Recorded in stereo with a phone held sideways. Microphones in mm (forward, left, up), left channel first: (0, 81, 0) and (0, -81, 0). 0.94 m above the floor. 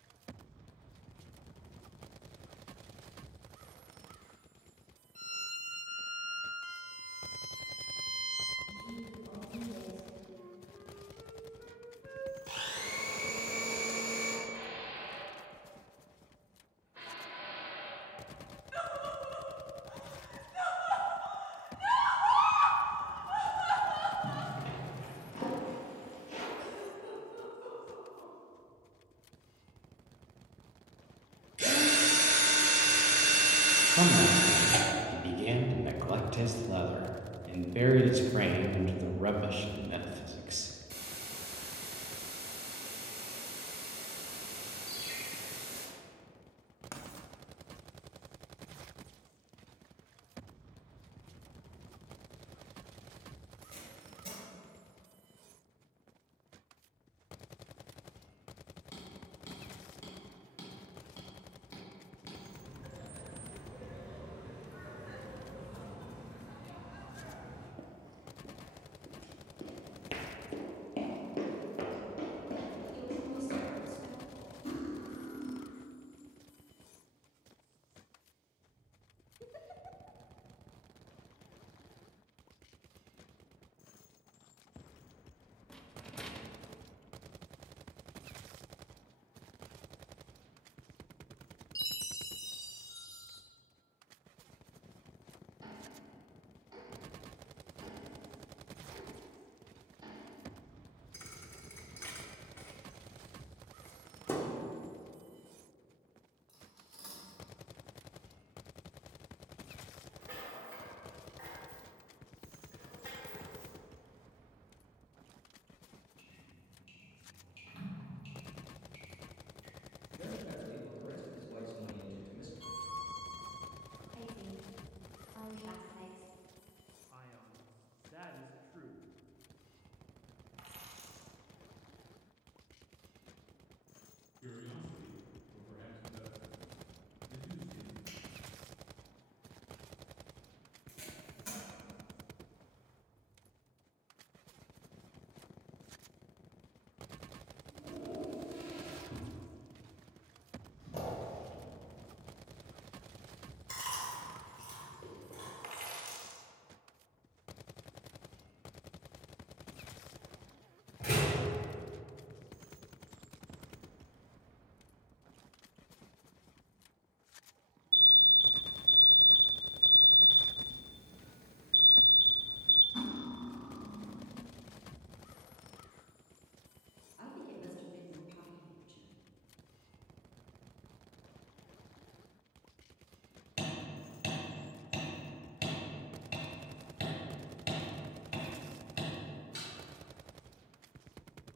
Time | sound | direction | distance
5.2 | a violin | 55° left (ahead or behind) | 0.6 m
6.6 | a violin | 45° left (ahead or behind) | 1.0 m
8.7 | a woman speaking | 85° left | 2.5 m
10.3 | a flute | 10° left (ahead or behind) | 0.7 m
12.5 | a blender | 55° right (ahead or behind) | 1.8 m
14.5 | dishes clattering | 10° right (ahead or behind) | 2 m
18.7 | a scream | 5° left (ahead or behind) | 1.0 m
24.2 | a zipper | 45° left (ahead or behind) | 1.2 m
26.6 | a giggle | 75° left (ahead or behind) | 2 m
31.6 | a drill | 50° right (ahead or behind) | 0.9 m
34.0 | a man speaking | 45° right (ahead or behind) | 0.7 m
40.9 | a hiss | 85° right | 1.2 m
44.9 | a ringtone | 20° right (ahead or behind) | 2.5 m
46.9 | writing | 15° left (ahead or behind) | 0.6 m
53.6 | tape being pulled | 35° right (ahead or behind) | 2 m
58.9 | hammering | 15° left (ahead or behind) | 1.3 m
62.5 | laughter | 5° right (ahead or behind) | 2.5 m
67.8 | running footsteps | 35° right (ahead or behind) | 1.1 m
72.9 | a woman speaking | 70° left (ahead or behind) | 2.5 m
74.6 | cutlery clinking | 40° left (ahead or behind) | 1.0 m
79.4 | a giggle | 20° left (ahead or behind) | 0.5 m
85.7 | a rattle | 5° left (ahead or behind) | 0.5 m
91.8 | a chime | 20° left (ahead or behind) | 0.6 m
95.6 | ticking | 25° right (ahead or behind) | 0.6 m
101.1 | a thud | 15° left (ahead or behind) | 0.8 m
106.5 | cutlery clinking | 5° right (ahead or behind) | 1.7 m
110.2 | a rattle | 15° right (ahead or behind) | 2 m
116.2 | dripping | 35° left (ahead or behind) | 2.5 m
120.2 | a man speaking | 60° left (ahead or behind) | 1.7 m
122.6 | a violin | 35° left (ahead or behind) | 0.6 m
124.2 | a woman speaking | 15° right (ahead or behind) | 1.2 m
127.1 | a man speaking | 15° right (ahead or behind) | 0.7 m
130.6 | a dropped coin | 40° right (ahead or behind) | 0.7 m
134.4 | a man speaking | 30° left (ahead or behind) | 2 m
138.1 | a finger snap | 20° right (ahead or behind) | 1.5 m
140.9 | tape being pulled | centre (ahead or behind) | 2 m
147.7 | a toilet flushing | 10° right (ahead or behind) | 2.5 m
149.1 | a thud | 40° left (ahead or behind) | 2.0 m
153.7 | chewing | 55° left (ahead or behind) | 2.5 m
155.6 | a dropped coin | 60° right (ahead or behind) | 1.0 m
161.0 | a door slam | 75° left (ahead or behind) | 2 m
167.9 | an alarm | 80° right | 0.6 m
172.9 | cutlery clinking | 5° right (ahead or behind) | 0.6 m
177.2 | a woman speaking | 65° left (ahead or behind) | 1.6 m
183.6 | hammering | 60° right (ahead or behind) | 1.4 m
189.6 | a snare drum | 80° left | 2.5 m